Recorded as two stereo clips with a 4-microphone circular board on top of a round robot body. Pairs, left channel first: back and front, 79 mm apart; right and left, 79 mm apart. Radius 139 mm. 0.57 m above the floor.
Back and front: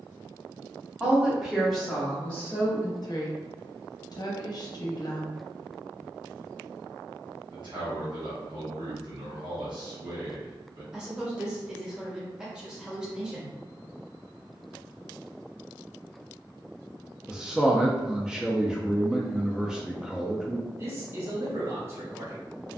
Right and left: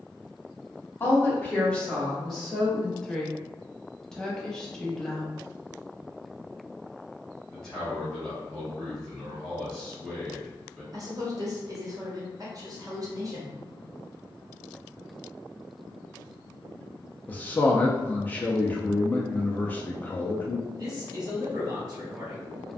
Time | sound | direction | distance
1.0 | a woman speaking | 60° right | 1.4 m
3.0 | a woman speaking | 170° right | 0.9 m
7.5 | a man speaking | 10° right | 1.6 m
10.9 | a woman speaking | 80° left | 1.2 m
17.3 | a man speaking | 70° right | 0.6 m
20.8 | a man speaking | 50° left | 1.7 m